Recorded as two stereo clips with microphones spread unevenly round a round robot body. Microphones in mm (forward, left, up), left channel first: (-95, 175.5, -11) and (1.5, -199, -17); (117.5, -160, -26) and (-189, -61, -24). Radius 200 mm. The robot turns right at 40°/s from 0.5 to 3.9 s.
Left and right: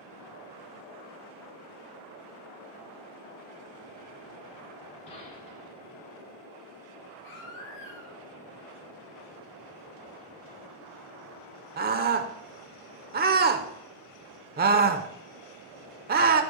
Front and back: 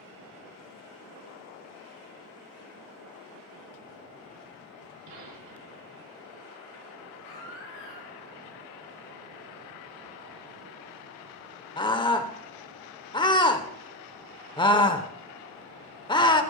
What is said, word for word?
Ah! Ah! Ah!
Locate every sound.
5.1 s a gunshot: 175° left, 4.5 m
7.2 s a baby crying: 45° left, 3.5 m
11.8 s a scream: 70° right, 0.8 m